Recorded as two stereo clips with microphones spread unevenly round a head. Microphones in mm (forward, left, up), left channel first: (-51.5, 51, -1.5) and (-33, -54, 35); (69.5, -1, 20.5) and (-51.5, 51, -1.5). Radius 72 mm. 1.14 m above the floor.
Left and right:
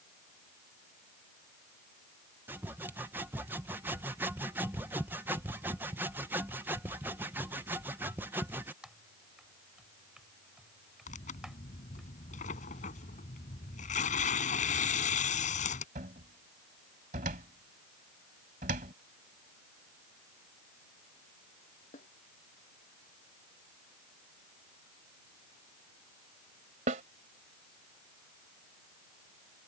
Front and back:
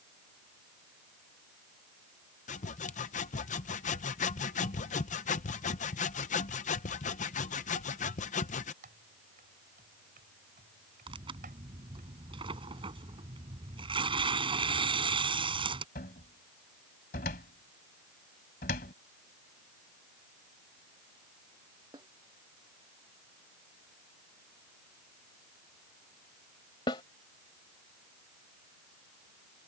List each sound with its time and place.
2.5 s sawing: 5° left
8.8 s typing on a keyboard: 160° right
11.1 s tearing paper: 105° left
15.9 s a cupboard door: 55° right
21.9 s a snare drum: 95° left
26.9 s a snare drum: 85° right